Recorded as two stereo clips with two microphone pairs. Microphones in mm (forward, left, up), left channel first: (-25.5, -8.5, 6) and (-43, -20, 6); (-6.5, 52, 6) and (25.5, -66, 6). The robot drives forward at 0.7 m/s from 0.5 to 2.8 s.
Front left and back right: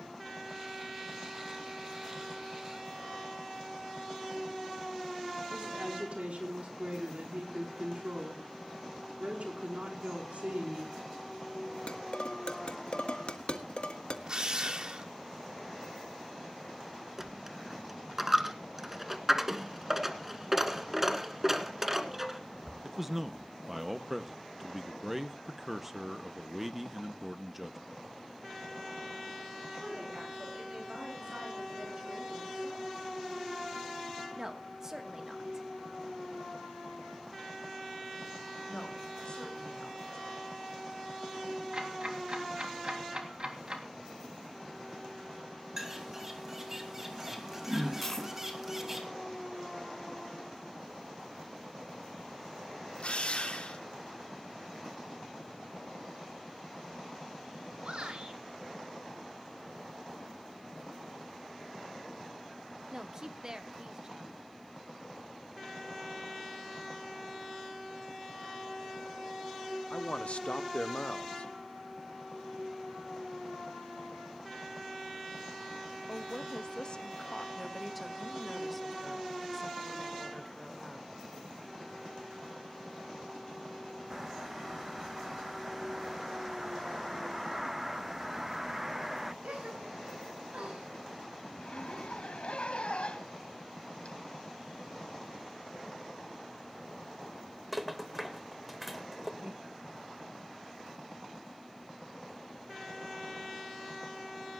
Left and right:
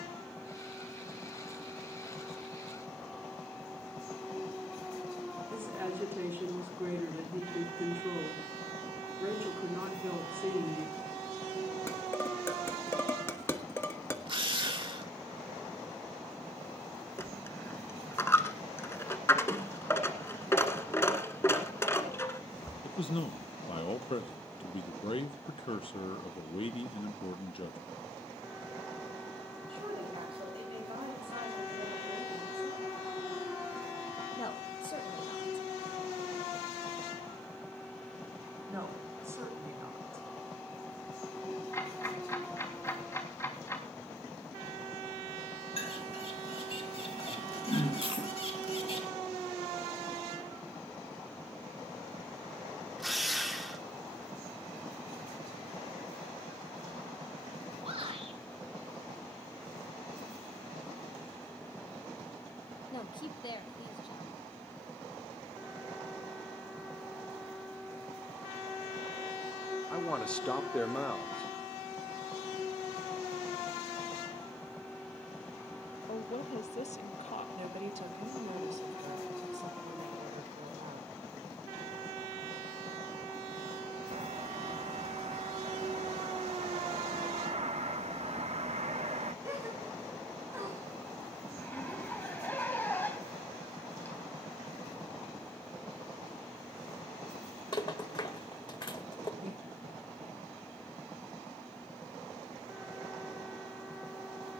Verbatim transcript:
His agitation was greater than he could control. Rachel could not help seeing it. It was known by all present to be the brave precursor of a weighty and important judgment. No, certainly not. No, certainly not. No, keep there, please, John. I want to stop their mouths. Oh, what has this one caught? Nobody took any notice of that, except for the order for out.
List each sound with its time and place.
5.5 s a woman speaking: 145° right, 5 m
11.9 s dishes clattering: 40° left, 1.2 m
14.2 s a drill: 110° right, 1.6 m
17.2 s a dropped coin: 155° left, 1.6 m
22.8 s a man speaking: 140° left, 0.7 m
29.7 s a woman speaking: 115° right, 9.5 m
34.4 s a woman speaking: 155° left, 1.6 m
38.7 s a woman speaking: 5° right, 5.5 m
41.7 s ticking: 175° left, 3 m
45.8 s a bird: 145° left, 3 m
48.0 s a dropped coin: 35° right, 4 m
53.0 s a drill: 15° left, 3.5 m
57.8 s a shout: 110° right, 3.5 m
62.9 s a woman speaking: 160° left, 1.2 m
69.9 s a man speaking: 25° left, 1.0 m
76.1 s a woman speaking: 85° left, 0.6 m
77.5 s a woman speaking: 50° right, 2 m
84.1 s a bird: 75° right, 0.6 m
89.4 s a gasp: 140° right, 8.5 m
91.5 s a zipper: 35° left, 3 m
97.7 s a rattle: 135° left, 1.6 m
99.4 s a cough: 100° right, 8 m